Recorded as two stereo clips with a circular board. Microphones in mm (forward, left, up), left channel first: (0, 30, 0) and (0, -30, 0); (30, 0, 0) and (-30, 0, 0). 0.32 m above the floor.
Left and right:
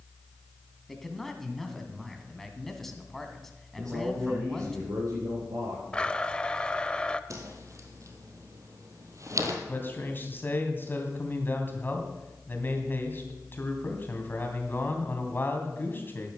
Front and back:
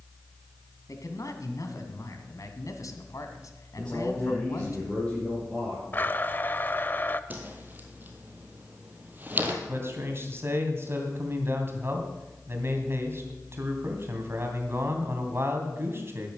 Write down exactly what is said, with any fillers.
They could not enough admire the magnificent apartments, and it's ran all from one easy, to Rosie, don't balk. But strange to say, instead of coming down to help, they made haste to reproach him for having gone on a wild goose chase.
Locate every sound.
0.9 s a man speaking: 5° left, 2 m
3.8 s a man speaking: 80° right, 5.5 m
5.9 s a blender: 25° left, 0.6 m
7.3 s a whoosh: 120° right, 1.9 m
9.7 s a man speaking: 140° left, 2.5 m